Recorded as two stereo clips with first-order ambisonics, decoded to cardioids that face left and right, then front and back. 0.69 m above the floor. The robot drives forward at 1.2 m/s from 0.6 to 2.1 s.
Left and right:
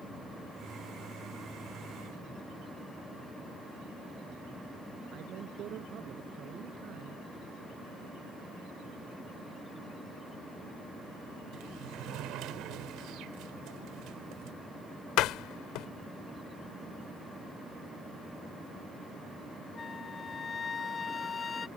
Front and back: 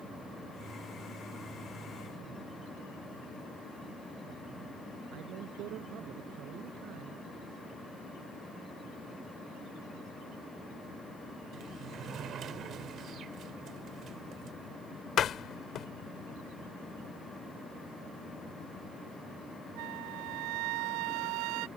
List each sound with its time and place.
5.1 s a man speaking: 140° right
11.5 s a sliding door: 125° right
15.2 s a door slam: 55° left
19.8 s a flute: 165° left